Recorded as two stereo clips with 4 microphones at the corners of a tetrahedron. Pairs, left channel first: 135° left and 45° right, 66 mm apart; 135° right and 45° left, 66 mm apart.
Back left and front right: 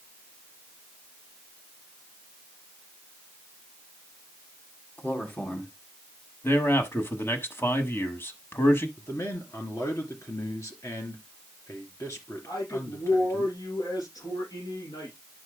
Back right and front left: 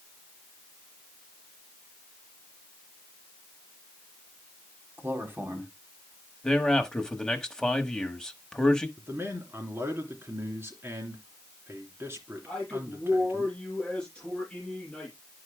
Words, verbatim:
Chloroform. Thereafter, for the next five years, Pershing... The men unloaded the canoes and a desperate I could undertaking... war you as twere any night.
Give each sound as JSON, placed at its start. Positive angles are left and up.
{"t": 5.0, "sound": "a man speaking", "azimuth_deg": 90, "distance_m": 2.0}
{"t": 6.4, "sound": "a man speaking", "azimuth_deg": 150, "distance_m": 1.1}
{"t": 9.0, "sound": "a man speaking", "azimuth_deg": 100, "distance_m": 2.5}
{"t": 12.4, "sound": "a man speaking", "azimuth_deg": 150, "distance_m": 7.0}